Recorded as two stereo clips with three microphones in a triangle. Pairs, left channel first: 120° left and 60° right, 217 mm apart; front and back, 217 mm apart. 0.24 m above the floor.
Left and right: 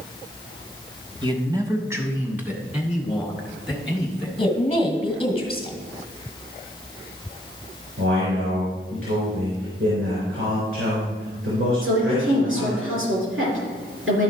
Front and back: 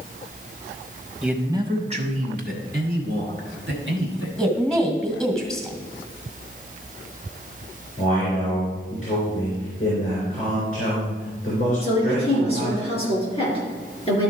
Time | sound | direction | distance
1.2 | a man speaking | 95° right | 1.0 m
4.4 | a woman speaking | 85° left | 1.7 m
8.0 | a man speaking | 55° right | 3.5 m
11.8 | a woman speaking | 60° right | 4 m